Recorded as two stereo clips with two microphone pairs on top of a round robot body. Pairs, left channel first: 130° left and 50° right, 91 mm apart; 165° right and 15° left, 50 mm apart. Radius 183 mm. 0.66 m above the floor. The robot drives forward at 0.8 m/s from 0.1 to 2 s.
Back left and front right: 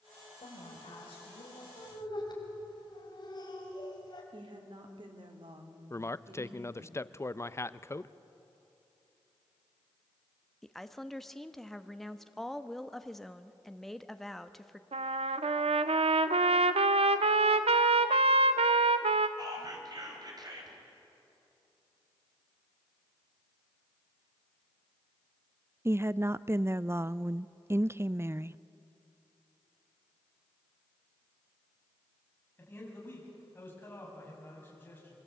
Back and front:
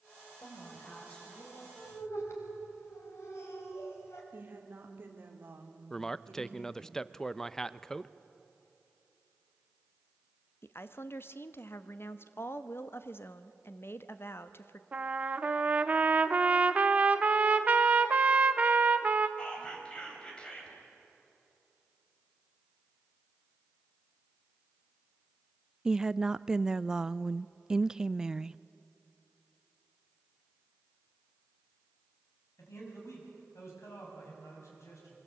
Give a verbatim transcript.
The Morehouse School. He had not been there long. Remarked, taking another step toward my hat and coat. The Icelander seemed to have renounced all will of his own and made a vow to forget. He had not been there long when in came Mary. At the end of the week, I was cut off by hypnotic suggestion.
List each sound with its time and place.
0.4 s a woman speaking: 145° left, 4 m; by 1.7 s 150° left, 5 m
1.8 s laughter: 170° left, 5.5 m
4.3 s a woman speaking: 30° right, 3 m
5.9 s a man speaking: 125° left, 0.7 m
10.6 s a woman speaking: 145° right, 1.2 m
14.9 s a trumpet: 50° right, 0.6 m
19.4 s whispering: 95° right, 4.5 m
25.9 s a woman speaking: 50° right, 0.6 m
32.6 s a man speaking: 165° right, 6.5 m